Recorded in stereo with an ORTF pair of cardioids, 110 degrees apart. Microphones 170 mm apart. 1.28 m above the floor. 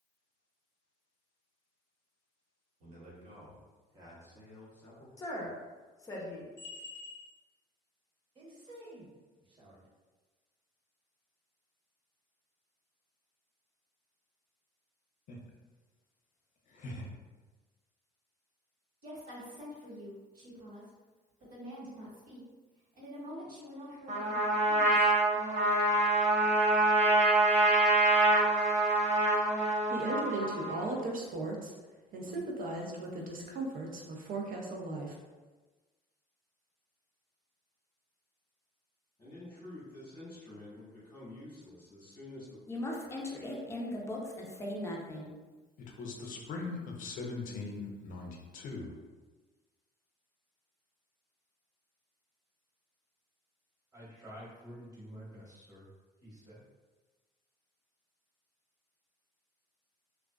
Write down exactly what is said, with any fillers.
When they let go, Cat sailed several... Sir, said he. Insane, he shouted. Yes, I sent for you, she told us, but the man did not speak, and in a moment she went off her. He entered into all of their sports and sympathized with the discomforts of forecastle life. And in truth, this instrument would become useless as soon as the... You must enter it in the books and say nothing. It was the spring of seventeen ninety-two. I tried to do my best, sir, he said.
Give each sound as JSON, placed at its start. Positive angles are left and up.
{"t": 2.8, "sound": "a man speaking", "azimuth_deg": -60, "distance_m": 1.2}
{"t": 5.2, "sound": "a woman speaking", "azimuth_deg": 20, "distance_m": 0.7}
{"t": 6.6, "sound": "a bell", "azimuth_deg": 20, "distance_m": 0.6}
{"t": 8.3, "sound": "a man speaking", "azimuth_deg": -30, "distance_m": 0.9}
{"t": 15.3, "sound": "laughter", "azimuth_deg": 50, "distance_m": 0.6}
{"t": 19.0, "sound": "a woman speaking", "azimuth_deg": -60, "distance_m": 1.3}
{"t": 24.1, "sound": "a trumpet", "azimuth_deg": -40, "distance_m": 0.7}
{"t": 29.9, "sound": "a woman speaking", "azimuth_deg": -55, "distance_m": 0.6}
{"t": 39.2, "sound": "a man speaking", "azimuth_deg": 15, "distance_m": 1.0}
{"t": 42.7, "sound": "a woman speaking", "azimuth_deg": 15, "distance_m": 0.6}
{"t": 45.8, "sound": "a man speaking", "azimuth_deg": 55, "distance_m": 0.5}
{"t": 53.9, "sound": "a man speaking", "azimuth_deg": -20, "distance_m": 1.0}